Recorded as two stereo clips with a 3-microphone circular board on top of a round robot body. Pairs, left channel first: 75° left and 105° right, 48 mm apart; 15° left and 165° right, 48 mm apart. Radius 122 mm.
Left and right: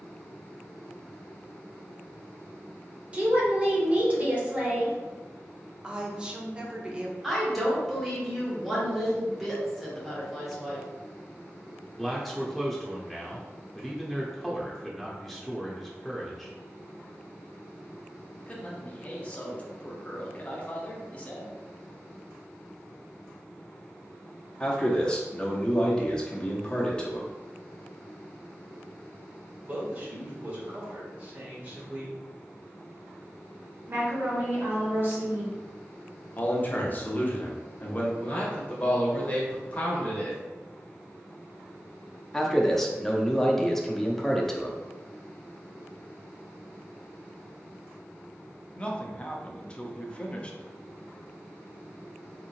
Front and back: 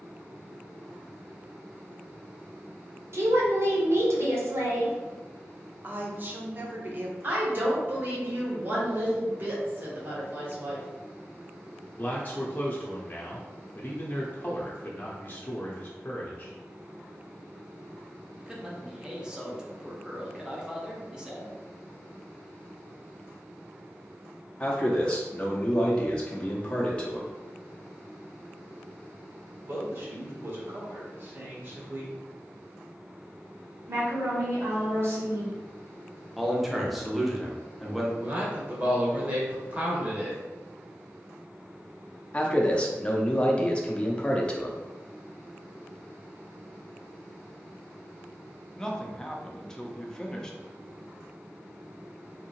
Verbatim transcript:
He wouldn't leave me to be a slave. I shall never be able. I don't believe you one little bit, said the butterfly's wife. Blacks were close to him now, but even their color could not restore his courage. Couldn't let them behave so to a poor girl, could I, father? He said. After this, no new ideas can be imparted to him. Well, the sheaf was a card saying simply, macaroni alla rossini. All in turn saluted him, and when, when I got the ball over, they pounded it. After this, no new ideas can be imparted to him. Nothing happened until he had finished.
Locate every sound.
3.1 s a woman speaking: 165° right, 1.5 m
5.8 s a woman speaking: 160° right, 1.0 m
7.2 s a woman speaking: 165° left, 1.8 m
12.0 s a man speaking: 15° right, 0.9 m
18.4 s a man speaking: 125° left, 1.3 m
24.6 s a man speaking: 40° left, 0.9 m
29.6 s a man speaking: 145° right, 1.8 m
33.9 s a woman speaking: 140° right, 1.7 m
36.4 s a man speaking: 110° left, 1.1 m
38.2 s a man speaking: 135° left, 1.8 m
42.3 s a man speaking: 5° left, 0.8 m
48.8 s a man speaking: 70° left, 0.8 m